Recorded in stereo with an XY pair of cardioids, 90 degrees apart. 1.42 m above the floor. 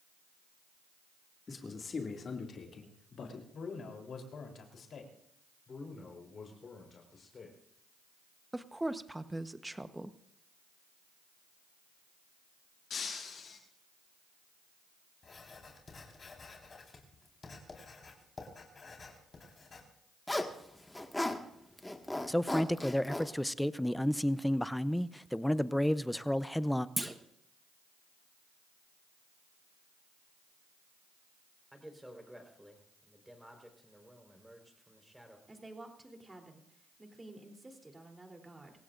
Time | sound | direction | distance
1.5 | a man speaking | 40° left | 2 m
3.5 | a man speaking | 60° left | 3.5 m
5.7 | a man speaking | 45° left | 4 m
8.5 | a woman speaking | 10° right | 1.1 m
12.9 | breaking glass | 60° left | 9.5 m
15.2 | writing | 40° left | 4.5 m
20.3 | a zipper | 10° left | 1.8 m
22.3 | a man speaking | 5° left | 0.7 m
27.0 | a clunk | 10° right | 1.3 m
31.7 | a man speaking | 5° right | 4.5 m
35.5 | a woman speaking | 20° right | 3.5 m